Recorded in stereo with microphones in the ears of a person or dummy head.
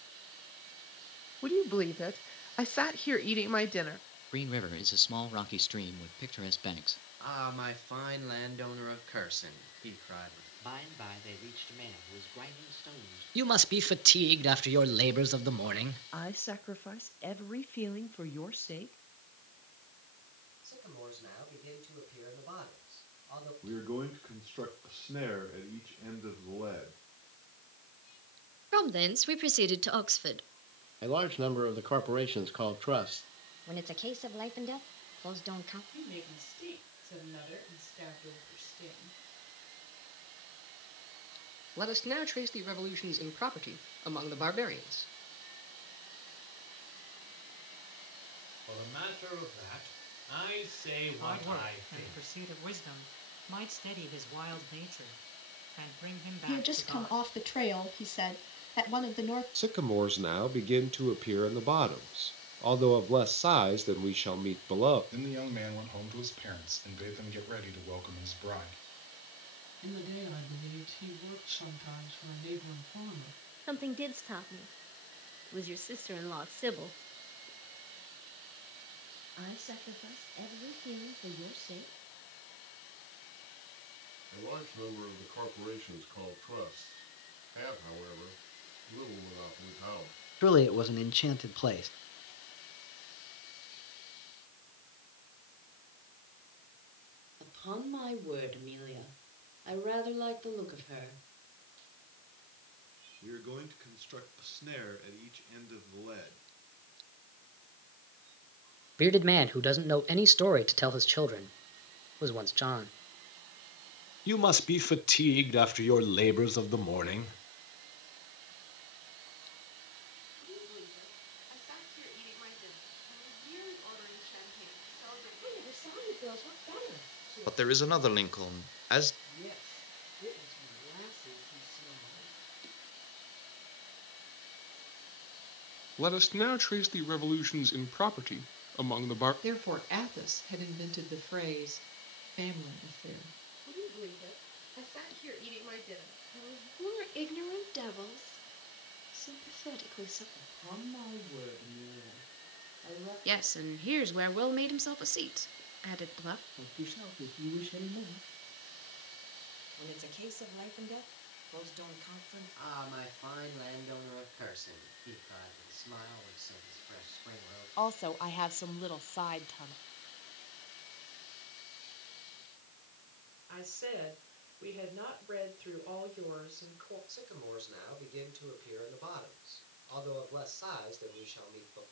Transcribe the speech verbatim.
Would you believe it? I sat here eating my dinner. Green River is a small rocky stream with picturesque banks. "Ah, my fine landowner of Kherson," he cried. By and by they reached a man who was grinding stones. You must be fatigued after your labors of the morning. I sacrifice every feeling for your sake. Sycamores now begin to appear in the bottoms. Although we are going to construct a snare at each end of the lead. From thence we proceeded to Oxford. A large number of the corporations called trusts. When it's a case of life and death, clothes don't count. You make a mistake, said another, and stabbed over Sting. Let us now trace the revolutions in property among the barbarians. For the matter of that, I say what work I think. And pursuit of wisdom might steady his wild nature and bring him back. He had just come off the trail, he said, at one of the north. Sycamores now begin to appear in the bottoms, although of less size than we shall meet below. Then the young man went home to his parents and bade them get ready to welcome his bride. In the day, I believed he worked sometimes for a neighboring farmer. Something did stop me. It was your sister-in-law, Sybil. I sacrificed every feeling for your sake. A large number of the corporations called trusts have, however, little monopoly power. Truly it was an enchanted place. Upon my word, Amelia, I rather like the look of her. We are going to construct a snare at each end of the lead. Bearded man who doesn't know any story to tell his children was once John. You must be fatigued after your labors of the morning. I sat here eating my dinner, and I was nearly ordering champagne to celebrate. I never saw you girls look better. But there is another Lincoln, as... Yes, it was my glasses who smiled. Let us now trace the revolutions in property among the bar... Therefore Athos had invented the phrase, family affair. Would you believe it? I sat here eating my dinner. Oh, you are ignorant devils. Sympathetically so. Upon my word, Amelia. I left... Yes, and here's where Will made himself a seat, added Bluff. Help yourself if you wish any more. When it's a case of life and death, clothes don't count for... Ah, my fine landowner of Kherson, he cried with a smile which sent his fresh spring robe. Also, I have some little side tunnel. I said we had not read through all yours, and sycamores now begin to appear in the bottoms, although of less size than we shall meet before.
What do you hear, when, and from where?
1.4 s a woman speaking: 5° left (ahead or behind), 0.6 m
4.3 s a man speaking: 25° left (ahead or behind), 0.5 m
7.2 s a man speaking: 65° right (ahead or behind), 1.6 m
10.6 s a man speaking: 10° right (ahead or behind), 3 m
13.3 s a man speaking: 65° right (ahead or behind), 0.7 m
16.1 s a woman speaking: 10° left (ahead or behind), 0.7 m
20.6 s a man speaking: 80° right, 8 m
23.6 s a man speaking: 15° right (ahead or behind), 1.9 m
28.7 s a woman speaking: 60° right (ahead or behind), 0.6 m
31.0 s a man speaking: 25° right (ahead or behind), 0.8 m
33.7 s a woman speaking: 20° right (ahead or behind), 1.1 m
35.9 s a woman speaking: 50° right (ahead or behind), 5.5 m
41.8 s a man speaking: 20° right (ahead or behind), 1.3 m
48.7 s a man speaking: 60° right (ahead or behind), 4 m
51.2 s a man speaking: 80° right, 1.9 m
56.5 s a woman speaking: 25° left (ahead or behind), 1.6 m
59.5 s a man speaking: 30° right (ahead or behind), 0.6 m
65.1 s a man speaking: 45° right (ahead or behind), 3 m
69.8 s a woman speaking: 65° right (ahead or behind), 8.5 m
73.7 s a woman speaking: 10° right (ahead or behind), 0.7 m
79.4 s a woman speaking: 60° right (ahead or behind), 1.4 m
84.3 s a man speaking: 85° right, 6.5 m
90.4 s a man speaking: 75° left (ahead or behind), 0.6 m
97.4 s a woman speaking: 45° right (ahead or behind), 3 m
103.2 s a man speaking: 60° right (ahead or behind), 1.7 m
109.0 s a man speaking: 20° right (ahead or behind), 0.7 m
114.3 s a man speaking: 55° left (ahead or behind), 0.7 m
120.4 s a woman speaking: 75° right (ahead or behind), 8 m
125.4 s a woman speaking: 40° right (ahead or behind), 5.5 m
127.5 s a man speaking: 60° left (ahead or behind), 0.7 m
129.2 s a woman speaking: 60° right (ahead or behind), 9 m
136.0 s a man speaking: 15° left (ahead or behind), 0.7 m
139.4 s a woman speaking: 75° right (ahead or behind), 2 m
143.7 s a woman speaking: 40° right (ahead or behind), 6.5 m
146.8 s a woman speaking: centre (ahead or behind), 1.8 m
150.3 s a woman speaking: 20° right (ahead or behind), 3 m
153.2 s a woman speaking: 70° right (ahead or behind), 1.1 m
156.6 s a man speaking: 40° right (ahead or behind), 2.5 m
159.8 s a woman speaking: 75° right (ahead or behind), 3 m
162.6 s a man speaking: 85° right, 3 m
167.8 s a woman speaking: 35° left (ahead or behind), 0.5 m
173.5 s a woman speaking: 55° right (ahead or behind), 4.5 m
177.1 s a man speaking: 80° right, 4.5 m